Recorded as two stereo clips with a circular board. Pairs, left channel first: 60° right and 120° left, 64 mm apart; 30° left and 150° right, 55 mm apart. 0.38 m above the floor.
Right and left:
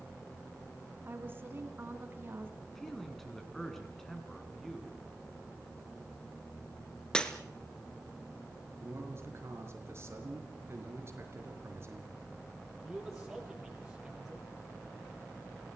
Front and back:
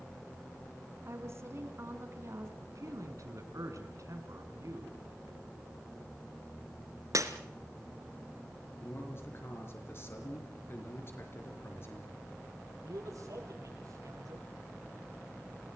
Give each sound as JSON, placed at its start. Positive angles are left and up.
{"t": 1.1, "sound": "a woman speaking", "azimuth_deg": 175, "distance_m": 3.0}
{"t": 2.6, "sound": "a man speaking", "azimuth_deg": -145, "distance_m": 4.0}
{"t": 7.1, "sound": "breaking glass", "azimuth_deg": -135, "distance_m": 1.6}
{"t": 8.8, "sound": "a man speaking", "azimuth_deg": 75, "distance_m": 5.0}
{"t": 12.8, "sound": "a man speaking", "azimuth_deg": -150, "distance_m": 8.0}